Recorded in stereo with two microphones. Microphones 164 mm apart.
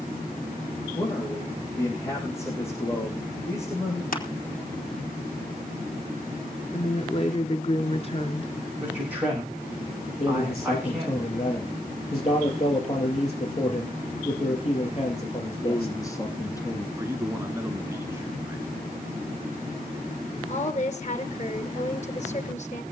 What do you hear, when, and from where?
0.9 s a man speaking: 15° left (ahead or behind), 5.5 m
4.1 s crushing: 60° left (ahead or behind), 3 m
6.7 s a woman speaking: 40° left (ahead or behind), 1.3 m
8.8 s a man speaking: 10° right (ahead or behind), 6.5 m
10.2 s a man speaking: 40° left (ahead or behind), 3 m
15.6 s a man speaking: 20° left (ahead or behind), 1.2 m
17.0 s a man speaking: 15° right (ahead or behind), 1.2 m
20.5 s a woman speaking: 50° left (ahead or behind), 1.7 m